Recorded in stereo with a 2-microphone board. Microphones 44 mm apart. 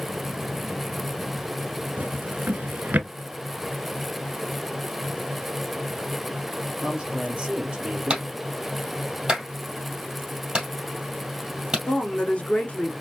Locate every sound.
2.0 s a drawer: 40° right (ahead or behind), 0.8 m
6.8 s a man speaking: 25° right (ahead or behind), 2.5 m
8.1 s a clap: 15° right (ahead or behind), 2.5 m
11.9 s a woman speaking: 30° left (ahead or behind), 1.3 m